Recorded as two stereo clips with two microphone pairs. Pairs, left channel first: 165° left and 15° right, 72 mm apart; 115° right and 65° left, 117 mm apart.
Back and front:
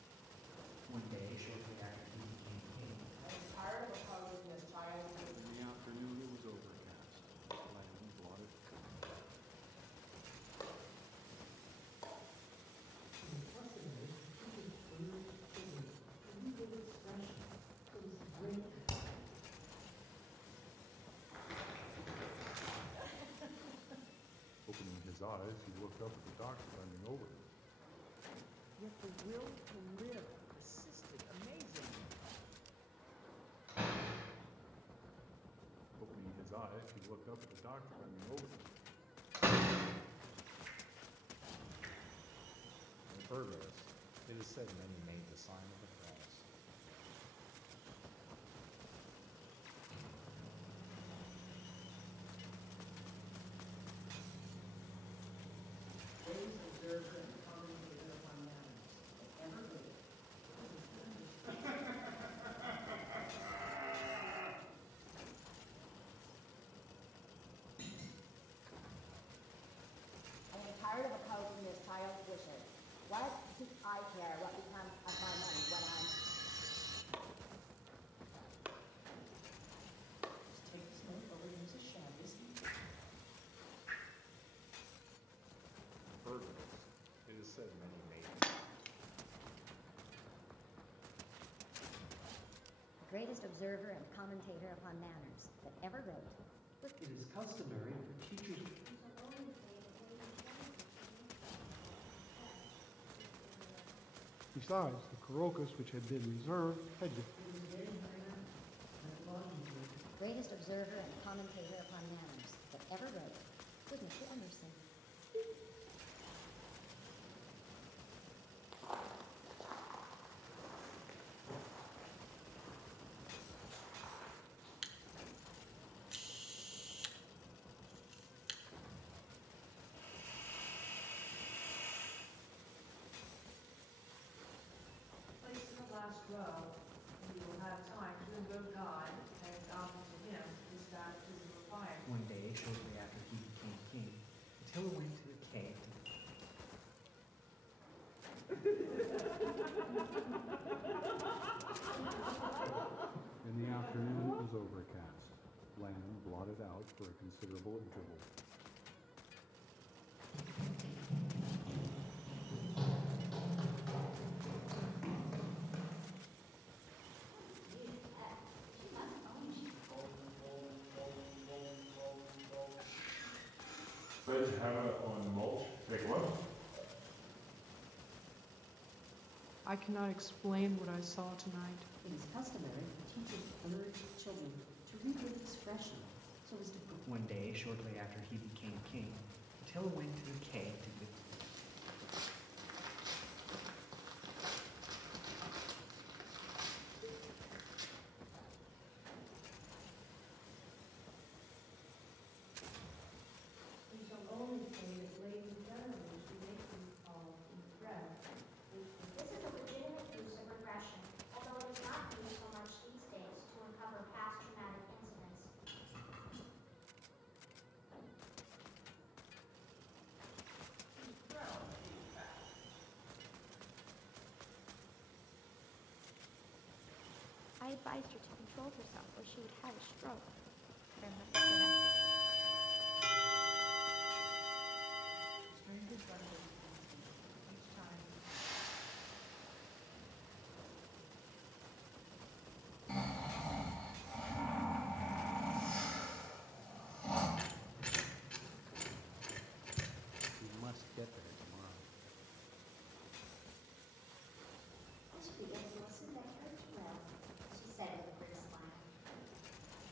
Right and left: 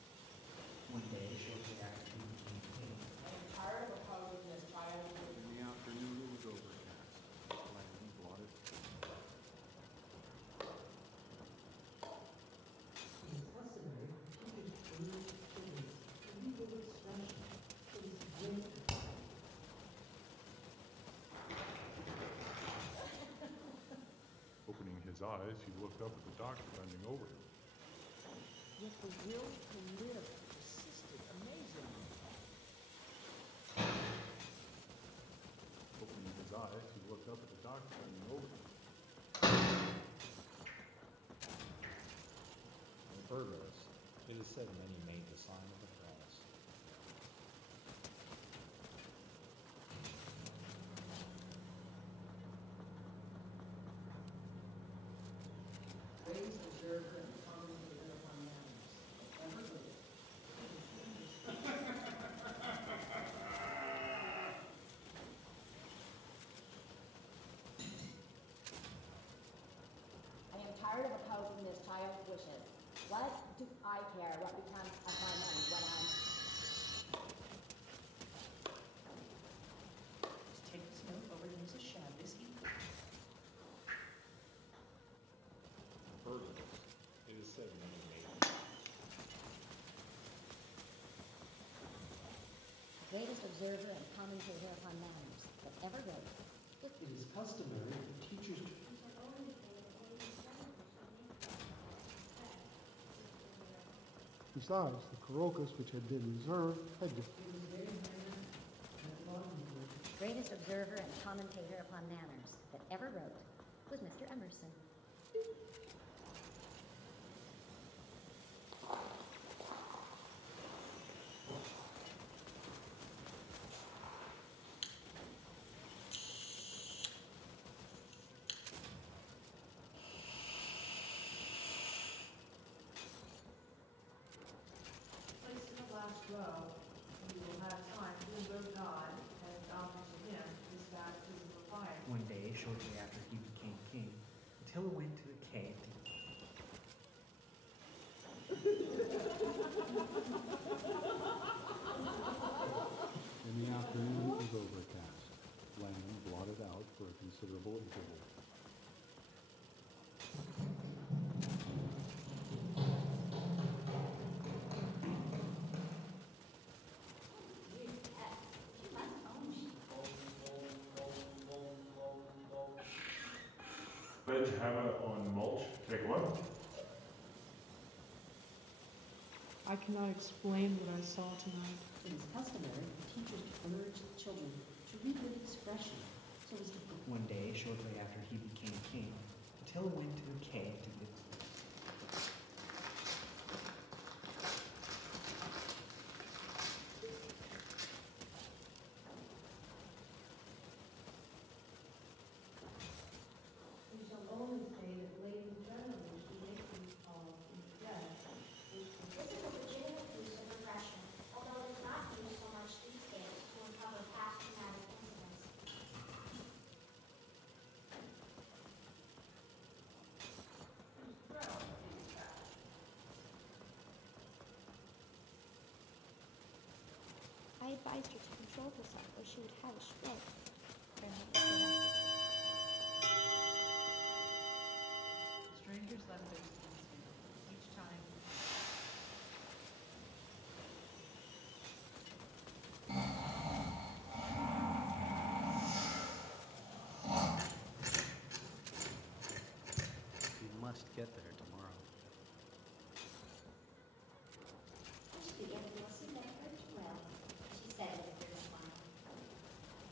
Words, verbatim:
One day, shortly after he became king, I am tired of housing a child. In the afternoon, it was overcast. Land blotted. Impressively, he was bruised figures, a legal expression, his great. Opening his eyes, he looked up at the doctor bending over him. Yet the will to live persisted amazingly. Opening his eyes, he looked up at the doctor bending over him. No progress. It is said many made the sign of the cross. Days observed and commented upon madness. Ever lived. I am tired of opposing this child's wishes. What do I care what becomes of my money when I'm... Let's take this note over to Missus Shaughnessy. Progress. It is said many made. The greatest observer and commentator upon manners that ever wrote. But it is customary for teachers to... We shall only pay the lady's benefit to make this child confess his ignorant heart. Besides, the Carocus which had been reserved had been... It was a gay Diana, and at lodging place... The greatest observer and commentator upon manners that ever wrote was Mister Emerson. Place in the last row, and you will have time to invoke God and offer to him this baptism of fire. One day, shortly after he became king, Attila went to a cave to... In the afternoon, it was overcast. Land blotted out for a considerable interval. Hammer on mulch, take one. I cannot explain what I saw tonight. It is customary for teachers to urge children to read with expression, so as to... One day, shortly after he became king, Attila went to a cave to... We shall only say that ladies generally should make these calls in the dress which was... This is a legitimate use of repression, although it is not used so much these days to uncover past traumatic incidents. Whose crown do we fasten? I advised her to control herself or she would have a stroke. Grandma whispered after. Stranger thunders ceasing each time. We must get there tomorrow. This began wasn't that hurt well, she said with a grim smile.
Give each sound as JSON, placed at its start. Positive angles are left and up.
{"t": 0.9, "sound": "a man speaking", "azimuth_deg": 20, "distance_m": 2.0}
{"t": 3.2, "sound": "a woman speaking", "azimuth_deg": 25, "distance_m": 5.5}
{"t": 5.3, "sound": "a man speaking", "azimuth_deg": 0, "distance_m": 1.1}
{"t": 7.5, "sound": "chopping", "azimuth_deg": 140, "distance_m": 2.5}
{"t": 13.2, "sound": "a man speaking", "azimuth_deg": 110, "distance_m": 3.5}
{"t": 18.9, "sound": "hammering", "azimuth_deg": 145, "distance_m": 2.5}
{"t": 21.3, "sound": "crumpling", "azimuth_deg": 75, "distance_m": 6.0}
{"t": 22.9, "sound": "a giggle", "azimuth_deg": -60, "distance_m": 3.0}
{"t": 24.7, "sound": "a man speaking", "azimuth_deg": 160, "distance_m": 0.8}
{"t": 28.8, "sound": "a woman speaking", "azimuth_deg": -65, "distance_m": 0.9}
{"t": 33.7, "sound": "a door slam", "azimuth_deg": 55, "distance_m": 5.0}
{"t": 36.0, "sound": "a man speaking", "azimuth_deg": -60, "distance_m": 1.3}
{"t": 39.3, "sound": "a door slam", "azimuth_deg": -65, "distance_m": 2.5}
{"t": 40.6, "sound": "a whoosh", "azimuth_deg": 65, "distance_m": 2.5}
{"t": 43.1, "sound": "a man speaking", "azimuth_deg": 25, "distance_m": 0.7}
{"t": 49.9, "sound": "a microwave", "azimuth_deg": 95, "distance_m": 8.5}
{"t": 56.1, "sound": "a woman speaking", "azimuth_deg": 105, "distance_m": 7.5}
{"t": 61.4, "sound": "laughter", "azimuth_deg": 25, "distance_m": 5.0}
{"t": 67.8, "sound": "a clunk", "azimuth_deg": 100, "distance_m": 3.0}
{"t": 70.5, "sound": "a woman speaking", "azimuth_deg": -155, "distance_m": 1.1}
{"t": 75.1, "sound": "a bell", "azimuth_deg": 10, "distance_m": 0.6}
{"t": 77.1, "sound": "chopping", "azimuth_deg": 45, "distance_m": 1.2}
{"t": 80.5, "sound": "a woman speaking", "azimuth_deg": 155, "distance_m": 2.0}
{"t": 82.6, "sound": "a whoosh", "azimuth_deg": 115, "distance_m": 8.5}
{"t": 86.1, "sound": "a man speaking", "azimuth_deg": 35, "distance_m": 1.2}
{"t": 88.4, "sound": "breaking glass", "azimuth_deg": -140, "distance_m": 0.8}
{"t": 93.0, "sound": "a woman speaking", "azimuth_deg": 110, "distance_m": 0.8}
{"t": 97.0, "sound": "a man speaking", "azimuth_deg": -80, "distance_m": 2.5}
{"t": 98.8, "sound": "a woman speaking", "azimuth_deg": 115, "distance_m": 5.5}
{"t": 104.5, "sound": "a man speaking", "azimuth_deg": 95, "distance_m": 0.6}
{"t": 107.3, "sound": "a man speaking", "azimuth_deg": 75, "distance_m": 5.5}
{"t": 110.1, "sound": "a woman speaking", "azimuth_deg": 165, "distance_m": 1.2}
{"t": 115.3, "sound": "a cowbell", "azimuth_deg": 35, "distance_m": 1.5}
{"t": 118.7, "sound": "footsteps", "azimuth_deg": 55, "distance_m": 1.6}
{"t": 124.8, "sound": "a camera shutter", "azimuth_deg": -95, "distance_m": 1.1}
{"t": 129.9, "sound": "a hiss", "azimuth_deg": -140, "distance_m": 1.1}
{"t": 135.4, "sound": "a woman speaking", "azimuth_deg": 75, "distance_m": 9.0}
{"t": 142.1, "sound": "a man speaking", "azimuth_deg": 130, "distance_m": 1.6}
{"t": 146.1, "sound": "a chime", "azimuth_deg": 70, "distance_m": 2.5}
{"t": 148.5, "sound": "laughter", "azimuth_deg": -140, "distance_m": 0.5}
{"t": 153.4, "sound": "a man speaking", "azimuth_deg": -150, "distance_m": 0.6}
{"t": 160.3, "sound": "running footsteps", "azimuth_deg": 90, "distance_m": 1.3}
{"t": 167.3, "sound": "a woman speaking", "azimuth_deg": -10, "distance_m": 5.5}
{"t": 169.9, "sound": "singing", "azimuth_deg": 90, "distance_m": 9.0}
{"t": 172.8, "sound": "a cupboard door", "azimuth_deg": 135, "distance_m": 1.8}
{"t": 174.3, "sound": "hammering", "azimuth_deg": -10, "distance_m": 5.0}
{"t": 176.7, "sound": "a cowbell", "azimuth_deg": 120, "distance_m": 7.5}
{"t": 179.7, "sound": "a woman speaking", "azimuth_deg": 70, "distance_m": 1.0}
{"t": 182.0, "sound": "a man speaking", "azimuth_deg": 15, "distance_m": 2.0}
{"t": 187.1, "sound": "a man speaking", "azimuth_deg": -90, "distance_m": 1.8}
{"t": 191.2, "sound": "tearing paper", "azimuth_deg": 0, "distance_m": 1.4}
{"t": 197.0, "sound": "a cowbell", "azimuth_deg": 155, "distance_m": 1.8}
{"t": 203.9, "sound": "a woman speaking", "azimuth_deg": 55, "distance_m": 6.5}
{"t": 209.2, "sound": "a woman speaking", "azimuth_deg": 110, "distance_m": 6.0}
{"t": 215.7, "sound": "a rattle", "azimuth_deg": 90, "distance_m": 8.0}
{"t": 221.0, "sound": "a woman speaking", "azimuth_deg": 75, "distance_m": 8.0}
{"t": 227.6, "sound": "a woman speaking", "azimuth_deg": -120, "distance_m": 0.7}
{"t": 231.3, "sound": "a bell", "azimuth_deg": 65, "distance_m": 1.4}
{"t": 235.5, "sound": "a woman speaking", "azimuth_deg": -35, "distance_m": 2.5}
{"t": 238.2, "sound": "breathing", "azimuth_deg": 80, "distance_m": 5.0}
{"t": 242.9, "sound": "snoring", "azimuth_deg": 95, "distance_m": 3.5}
{"t": 247.4, "sound": "a squeak", "azimuth_deg": 105, "distance_m": 1.1}
{"t": 250.4, "sound": "a man speaking", "azimuth_deg": -25, "distance_m": 0.6}
{"t": 255.1, "sound": "a woman speaking", "azimuth_deg": 25, "distance_m": 4.5}